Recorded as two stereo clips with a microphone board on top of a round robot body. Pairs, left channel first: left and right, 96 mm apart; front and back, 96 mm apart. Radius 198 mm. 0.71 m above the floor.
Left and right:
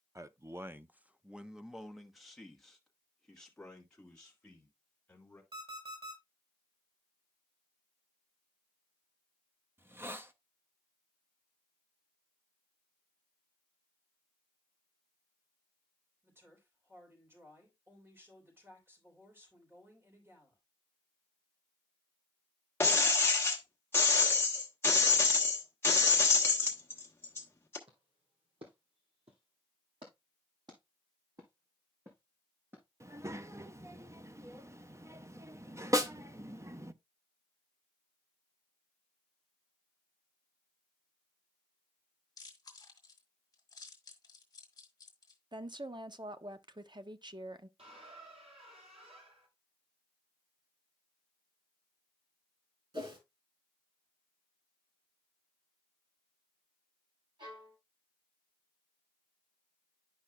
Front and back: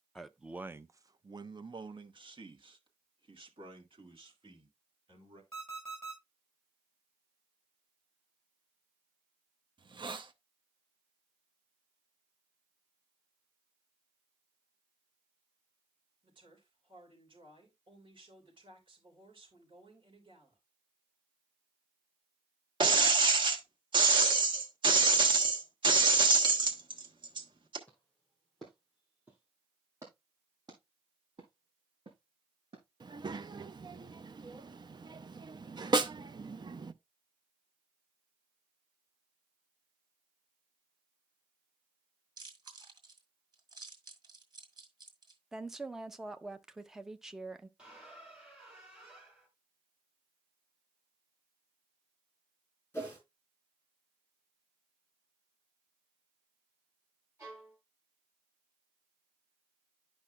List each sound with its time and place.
0.1 s a man speaking: 80° right, 0.7 m; by 5.4 s 170° left, 2.5 m
5.5 s an alarm clock: 85° right, 5.5 m
9.8 s a hiss: 155° right, 0.8 m
16.2 s a woman speaking: 155° right, 4 m
22.8 s breaking glass: 155° left, 1.4 m
27.9 s footsteps: 75° right, 1.8 m; by 32.8 s 160° right, 2.5 m
33.0 s a child speaking: 145° right, 0.6 m
35.9 s a snare drum: 145° right, 0.7 m
42.4 s chewing: 140° left, 1.7 m
45.5 s a woman speaking: 95° right, 0.8 m
47.8 s a squeak: 100° right, 1.1 m
52.9 s a whoosh: 70° right, 4 m
57.4 s a violin: 120° right, 5 m